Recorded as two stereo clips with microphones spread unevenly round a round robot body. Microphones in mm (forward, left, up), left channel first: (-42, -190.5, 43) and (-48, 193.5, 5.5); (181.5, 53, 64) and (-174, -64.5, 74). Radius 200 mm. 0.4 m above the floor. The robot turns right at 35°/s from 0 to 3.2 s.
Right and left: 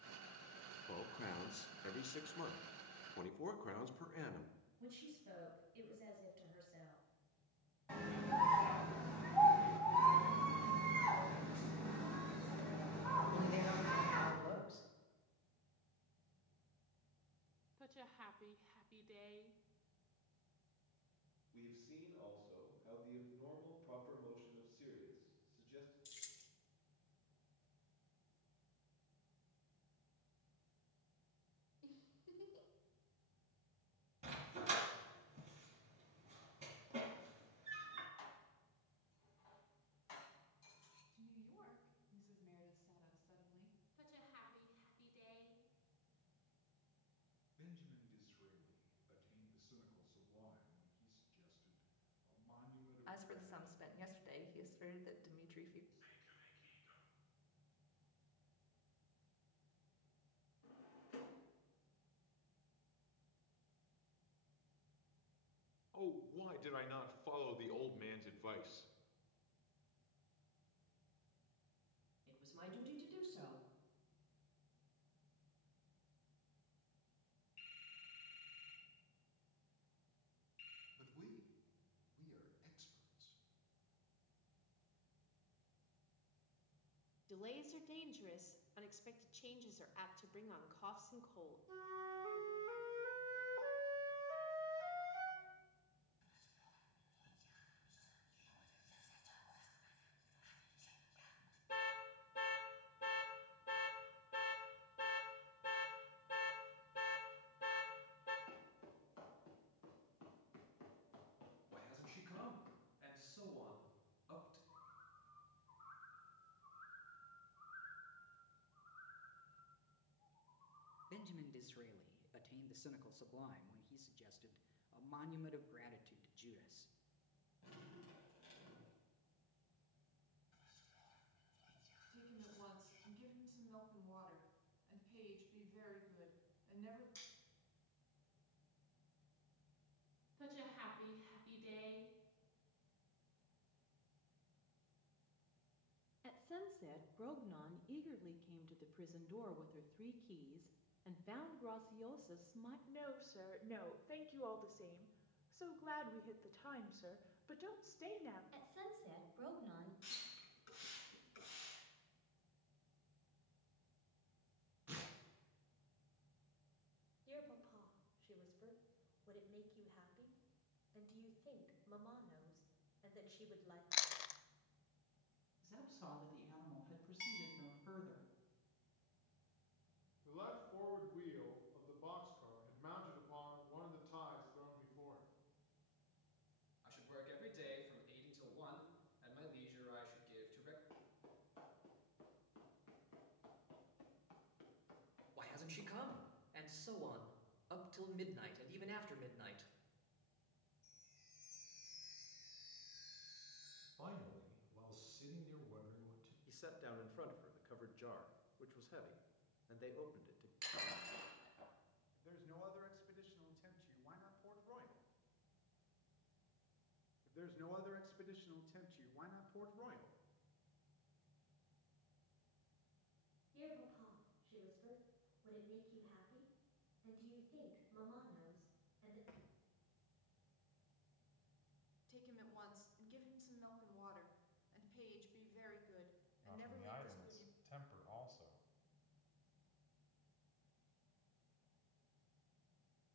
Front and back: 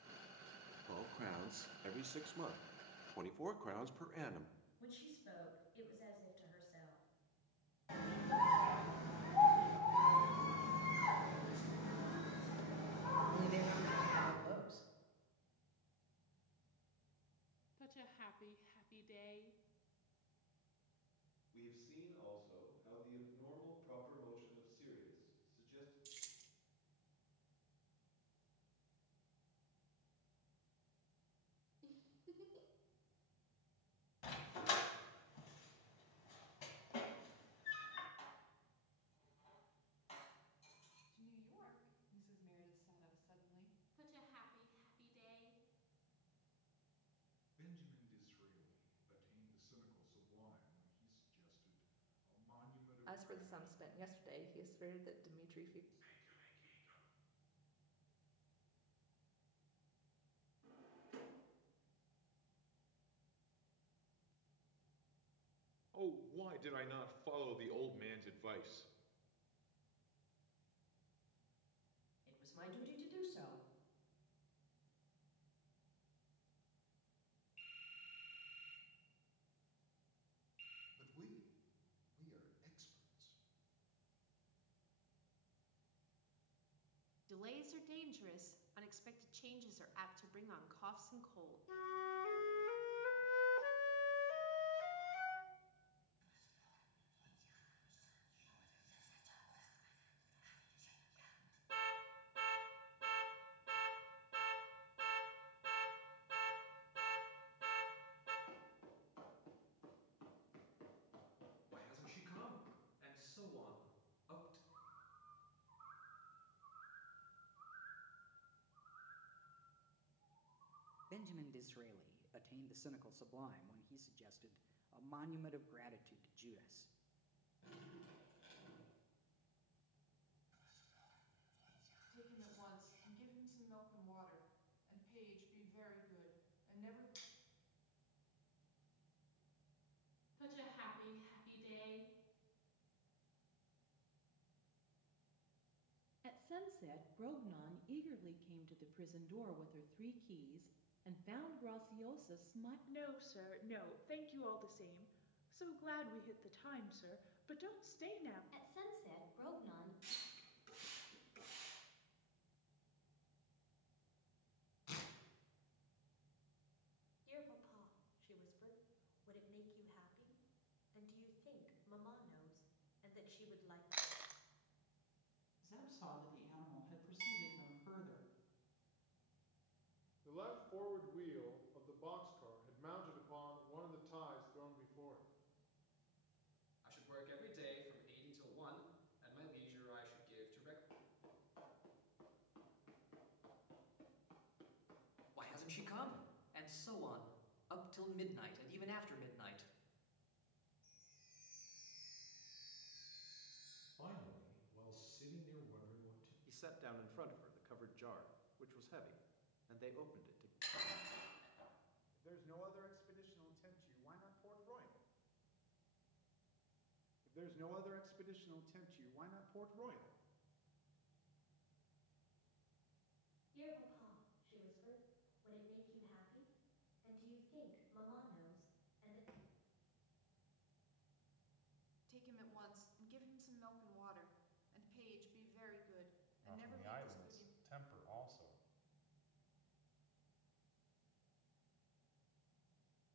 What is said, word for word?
twelve crowns every six months, twenty-four crowns per annum. When she spoke, it was as if to herself. Leaning on grandpa blows. Such a happy, happy day. We've seen also how the abnormal proper motion of Sirius suggests To New York, Missus Meredith sat up suddenly. Such a happy, happy day. Benjamin Disraeli attained the cynical sublime when he suggested a monument of As for the sum spent yesterday, he asserted that Dmitri Fi- Oh, why did I not follow the old man's advice? It was my duty to do so. But we, we are experts. Delays are dangerous. Unexpected changes are apt to bring on coughs and colds. Why hasn't she come? And so on. Up to... Benjamin Disraeli attained the cynical sublime when he suggested a monument of gratitude to Judas. Take him at once and give him some milk and water. And Paige, be very good and never... Such a happy, happy day. At sunset, Grognon eagerly came to the prison door with her three keys and found Graciosa smiling. No, sir, no. Thank you all the same. So glad we hit the time, sir. But don't stay now. At sunset, Grognon... Dear Papa, she whispered, would it make you happy? And do you think Mama knows, and that she would like... Zeb saw that the animal had proceeded no further. The left forward wheel of the boxcar had mounted upon one of the ties thrown before it. I should work every day from eight until one, and my leisure I should give to rec... Why hasn't she come? And so on, up till midnight, and even after midnight. Finally, while sitting there wondering what to... He sat down in front of her the covered jar, which was heavy, and they opened it to... If there's no other expedition will tempt you, why not Port Royal? If there's no other expedition will tempt you, why not Port Royal? Dear Papa, she whispered, would it make you happy? And do you think Mama knows, and that... Take him at once and give him some milk and water. And Paige, be very good and never leave this good... temper also.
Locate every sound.
0.9 s a man speaking: 150° right, 0.8 m; by 4.6 s 70° right, 0.8 m
4.8 s a woman speaking: 45° left, 3.5 m
7.9 s a scream: straight ahead, 3 m
13.3 s a man speaking: 95° right, 2.5 m
17.8 s a woman speaking: 20° left, 0.8 m
21.5 s a man speaking: 20° right, 6.5 m
26.1 s keys jangling: 150° right, 1.1 m
31.8 s a giggle: 80° right, 2.5 m
34.2 s a dog barking: 15° left, 1.7 m
38.2 s dishes clattering: 55° right, 2.5 m
41.1 s a woman speaking: 5° right, 3 m
44.0 s a woman speaking: 70° right, 4 m
47.6 s a man speaking: 35° right, 5 m
53.1 s a woman speaking: 85° right, 1.3 m
55.9 s whispering: 80° right, 5 m
60.6 s a drawer: 105° right, 2 m
65.9 s a man speaking: 115° right, 1.1 m
72.3 s a woman speaking: 15° left, 3 m
77.6 s a phone ringing: 55° right, 4 m
81.0 s a man speaking: 80° right, 3 m
87.3 s a woman speaking: 160° right, 1.1 m
91.7 s a flute: 10° left, 0.8 m
96.2 s whispering: 100° right, 2.5 m
101.7 s an alarm: 150° right, 1.8 m
108.5 s footsteps: 25° right, 5.5 m; by 112.7 s 45° right, 3.5 m
111.7 s a man speaking: 35° right, 5.5 m
114.7 s a bird: 95° right, 2.5 m
121.1 s a man speaking: 85° right, 0.8 m
127.6 s dripping: 40° right, 4 m
130.5 s whispering: 80° right, 3 m
132.1 s a woman speaking: 35° left, 4 m
137.2 s scissors: 5° right, 5.5 m
140.4 s a woman speaking: straight ahead, 6 m
146.2 s a woman speaking: 175° left, 0.9 m
152.9 s a woman speaking: straight ahead, 0.9 m
158.5 s a woman speaking: 40° left, 1.9 m
160.0 s a splash: 85° right, 4.5 m
164.9 s tearing paper: 5° left, 1.4 m
167.3 s a woman speaking: 5° right, 2 m
173.9 s chewing: 75° right, 0.6 m
175.6 s a woman speaking: straight ahead, 4 m
177.2 s a bell: 90° right, 2.5 m
180.2 s a man speaking: 70° right, 1.7 m
186.8 s a man speaking: 35° right, 3 m
190.9 s footsteps: 5° right, 4.5 m; by 196.4 s 85° right, 4.5 m
195.4 s a man speaking: 35° left, 1.5 m
200.8 s a chime: 50° right, 5 m
204.0 s a man speaking: 65° left, 1.9 m
206.5 s a man speaking: 140° right, 1.1 m
210.6 s dishes clattering: 35° left, 5.5 m
212.2 s a man speaking: 65° right, 1.9 m
217.3 s a man speaking: 115° right, 1.2 m
223.5 s a woman speaking: 30° left, 3.5 m
229.3 s a thud: 75° right, 3.5 m
232.1 s a woman speaking: 140° right, 1.7 m
236.4 s a man speaking: 165° right, 2 m